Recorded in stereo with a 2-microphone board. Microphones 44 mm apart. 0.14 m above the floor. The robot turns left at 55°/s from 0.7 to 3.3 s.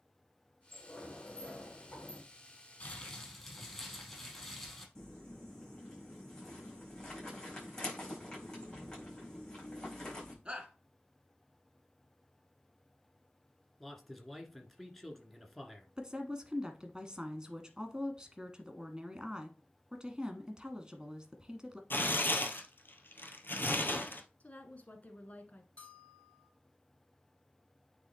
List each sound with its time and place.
0.7 s a sliding door: straight behind, 5 m; by 2.2 s 100° left, 5 m
2.8 s crumpling: 35° left (ahead or behind), 4 m; by 4.8 s 10° left (ahead or behind), 4 m
5.0 s crumpling: 20° left (ahead or behind), 5.5 m
10.4 s a shout: 20° right (ahead or behind), 1.5 m
13.8 s a man speaking: 5° left (ahead or behind), 1.6 m
16.0 s a woman speaking: 20° right (ahead or behind), 1.2 m
21.9 s tearing paper: 55° left (ahead or behind), 1.2 m
24.4 s a woman speaking: 35° left (ahead or behind), 1.2 m
25.8 s a bell: 30° left (ahead or behind), 1.9 m